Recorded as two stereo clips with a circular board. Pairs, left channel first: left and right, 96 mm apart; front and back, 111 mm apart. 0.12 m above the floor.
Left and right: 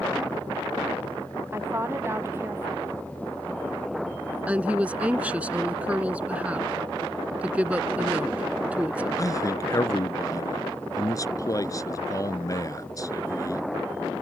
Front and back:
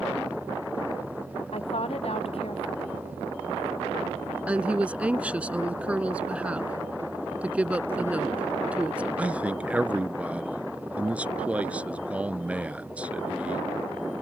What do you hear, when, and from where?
1.5 s a woman speaking: 25° right
4.5 s a woman speaking: 130° right
9.2 s a man speaking: 110° left